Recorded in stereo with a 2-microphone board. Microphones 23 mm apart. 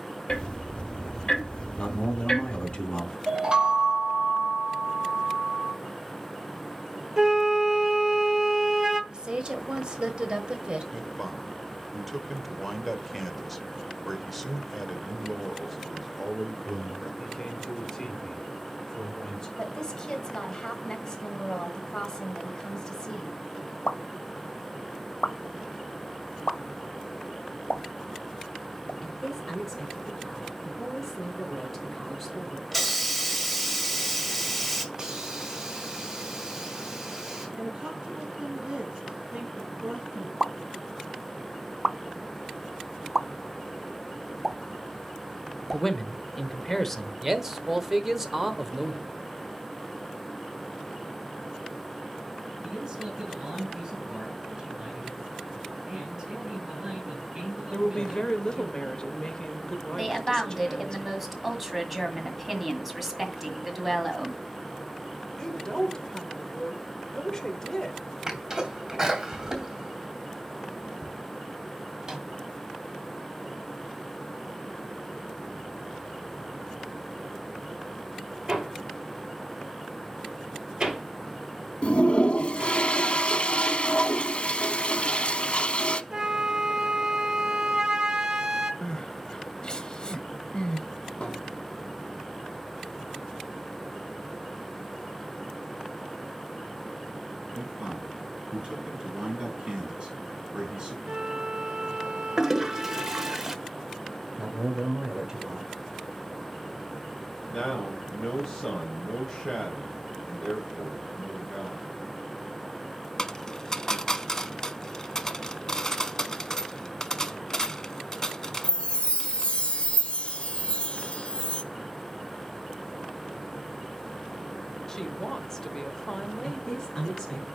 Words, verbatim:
Not more than a mile or two off. Sage at once lifted up the pit. With Bob, who took him to Wyandotte, Kansas, where he soon added new laurels to his already good record. Came to a teepee for winter. But this kid's got a half Mexican girl at the crossing that he comes to see. This unexpectedly died. The boy slid away to the college school. And a cocktail can live. Think of black people. The women, in comparison, yes, all figures are of note. Ian selected a long piece of bark which he lighted, and standing behind an angle. There will be very little merit in making a good wife. They abounded in the most ultra-German opinions respecting the duello. They don't, however. I wish I did. Who took him to Wyandotte, Kansas, where he soon... Not more than a mile or two off. Now, no sun, no shadow, and therefore no God. She wants to be a fine lady. This unexpected.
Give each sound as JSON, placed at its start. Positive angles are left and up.
{"t": 0.3, "sound": "ticking", "side_deg": 40, "distance_m": 4.0}
{"t": 1.8, "sound": "a man speaking", "side_deg": 50, "distance_m": 2.5}
{"t": 3.3, "sound": "a chime", "side_deg": -40, "distance_m": 1.6}
{"t": 7.2, "sound": "a flute", "side_deg": -25, "distance_m": 0.9}
{"t": 9.1, "sound": "a woman speaking", "side_deg": -45, "distance_m": 1.4}
{"t": 10.9, "sound": "a man speaking", "side_deg": 5, "distance_m": 1.0}
{"t": 16.6, "sound": "a man speaking", "side_deg": 20, "distance_m": 1.6}
{"t": 19.6, "sound": "a woman speaking", "side_deg": 25, "distance_m": 2.0}
{"t": 23.9, "sound": "a pop", "side_deg": 60, "distance_m": 0.7}
{"t": 29.0, "sound": "a woman speaking", "side_deg": 20, "distance_m": 3.5}
{"t": 32.7, "sound": "a hiss", "side_deg": -5, "distance_m": 1.3}
{"t": 35.0, "sound": "a hiss", "side_deg": -35, "distance_m": 4.0}
{"t": 37.6, "sound": "a woman speaking", "side_deg": -55, "distance_m": 3.0}
{"t": 40.4, "sound": "a pop", "side_deg": -20, "distance_m": 0.5}
{"t": 45.7, "sound": "a man speaking", "side_deg": 10, "distance_m": 0.9}
{"t": 47.2, "sound": "a man speaking", "side_deg": -15, "distance_m": 0.9}
{"t": 52.6, "sound": "a man speaking", "side_deg": -40, "distance_m": 5.0}
{"t": 57.7, "sound": "a woman speaking", "side_deg": 30, "distance_m": 0.9}
{"t": 60.0, "sound": "a woman speaking", "side_deg": 0, "distance_m": 2.0}
{"t": 65.4, "sound": "a woman speaking", "side_deg": 20, "distance_m": 1.2}
{"t": 68.3, "sound": "a sneeze", "side_deg": -30, "distance_m": 2.5}
{"t": 72.0, "sound": "a microwave", "side_deg": -20, "distance_m": 1.5}
{"t": 78.5, "sound": "hammering", "side_deg": -45, "distance_m": 4.5}
{"t": 81.8, "sound": "a toilet flushing", "side_deg": 50, "distance_m": 0.5}
{"t": 86.1, "sound": "a flute", "side_deg": -25, "distance_m": 0.7}
{"t": 88.8, "sound": "crying", "side_deg": 30, "distance_m": 0.6}
{"t": 91.2, "sound": "a thud", "side_deg": 60, "distance_m": 4.0}
{"t": 97.5, "sound": "a man speaking", "side_deg": -55, "distance_m": 5.0}
{"t": 101.0, "sound": "a flute", "side_deg": -50, "distance_m": 0.8}
{"t": 102.4, "sound": "a toilet flushing", "side_deg": -20, "distance_m": 0.8}
{"t": 104.4, "sound": "a man speaking", "side_deg": -25, "distance_m": 1.0}
{"t": 107.5, "sound": "a man speaking", "side_deg": 15, "distance_m": 1.7}
{"t": 113.2, "sound": "a dropped coin", "side_deg": 35, "distance_m": 0.7}
{"t": 118.6, "sound": "a chime", "side_deg": 60, "distance_m": 0.7}
{"t": 124.9, "sound": "a woman speaking", "side_deg": 20, "distance_m": 0.8}
{"t": 126.4, "sound": "a woman speaking", "side_deg": 35, "distance_m": 2.5}